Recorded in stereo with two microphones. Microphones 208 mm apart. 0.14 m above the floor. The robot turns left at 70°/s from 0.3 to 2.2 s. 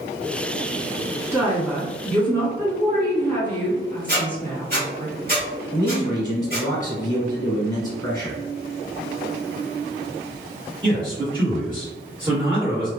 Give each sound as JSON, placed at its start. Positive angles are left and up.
{"t": 1.3, "sound": "a woman speaking", "side_deg": -10, "distance_m": 1.2}
{"t": 4.1, "sound": "a squeak", "side_deg": -45, "distance_m": 1.6}
{"t": 5.7, "sound": "a man speaking", "side_deg": 15, "distance_m": 1.3}
{"t": 10.8, "sound": "a man speaking", "side_deg": -25, "distance_m": 2.0}